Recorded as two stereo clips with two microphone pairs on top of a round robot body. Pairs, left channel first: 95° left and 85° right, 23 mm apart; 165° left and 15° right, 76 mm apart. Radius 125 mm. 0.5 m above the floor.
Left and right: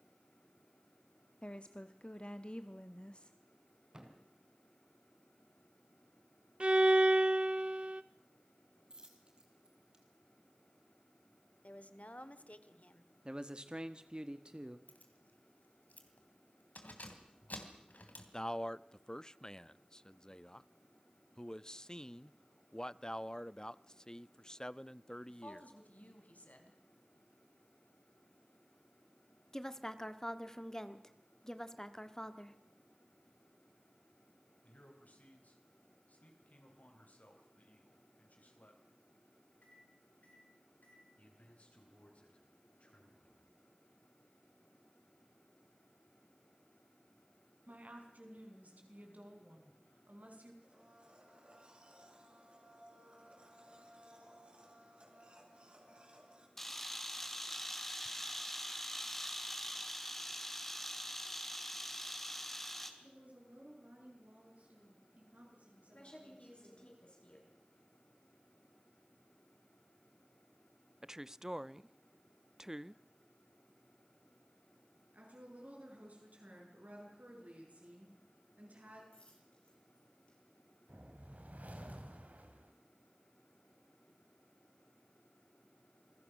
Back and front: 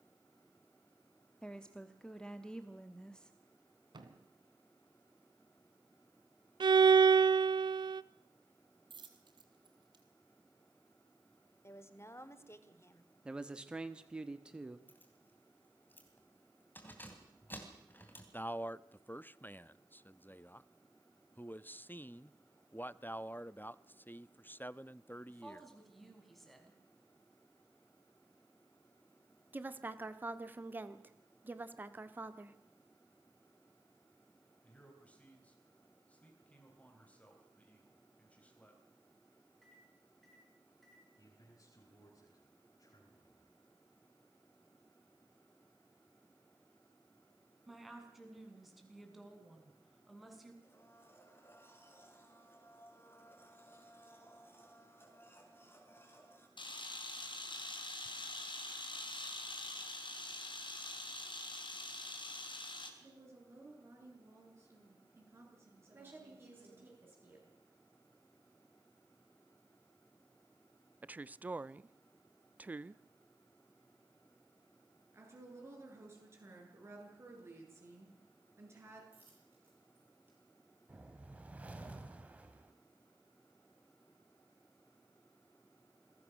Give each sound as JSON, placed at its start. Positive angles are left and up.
{"t": 1.4, "sound": "a woman speaking", "azimuth_deg": 80, "distance_m": 1.2}
{"t": 3.9, "sound": "a thud", "azimuth_deg": -25, "distance_m": 3.0}
{"t": 6.6, "sound": "a violin", "azimuth_deg": -35, "distance_m": 0.6}
{"t": 8.9, "sound": "a dropped coin", "azimuth_deg": -25, "distance_m": 3.0}
{"t": 11.6, "sound": "a woman speaking", "azimuth_deg": 110, "distance_m": 1.7}
{"t": 13.2, "sound": "a man speaking", "azimuth_deg": -65, "distance_m": 1.5}
{"t": 14.9, "sound": "keys jangling", "azimuth_deg": 100, "distance_m": 3.0}
{"t": 18.3, "sound": "a man speaking", "azimuth_deg": 105, "distance_m": 0.7}
{"t": 25.3, "sound": "a woman speaking", "azimuth_deg": 80, "distance_m": 4.0}
{"t": 29.5, "sound": "a woman speaking", "azimuth_deg": 30, "distance_m": 1.8}
{"t": 34.6, "sound": "a man speaking", "azimuth_deg": 90, "distance_m": 4.0}
{"t": 39.6, "sound": "a microwave", "azimuth_deg": 80, "distance_m": 6.5}
{"t": 41.2, "sound": "a man speaking", "azimuth_deg": 120, "distance_m": 9.0}
{"t": 47.7, "sound": "a woman speaking", "azimuth_deg": -100, "distance_m": 5.5}
{"t": 50.6, "sound": "a blender", "azimuth_deg": -130, "distance_m": 5.5}
{"t": 56.6, "sound": "a camera shutter", "azimuth_deg": 175, "distance_m": 3.0}
{"t": 63.0, "sound": "a woman speaking", "azimuth_deg": -65, "distance_m": 9.0}
{"t": 65.9, "sound": "a woman speaking", "azimuth_deg": 50, "distance_m": 9.0}
{"t": 71.0, "sound": "a woman speaking", "azimuth_deg": -30, "distance_m": 0.8}
{"t": 75.1, "sound": "a woman speaking", "azimuth_deg": -65, "distance_m": 7.5}
{"t": 79.1, "sound": "a dropped coin", "azimuth_deg": 50, "distance_m": 8.0}
{"t": 80.9, "sound": "a whoosh", "azimuth_deg": -80, "distance_m": 2.5}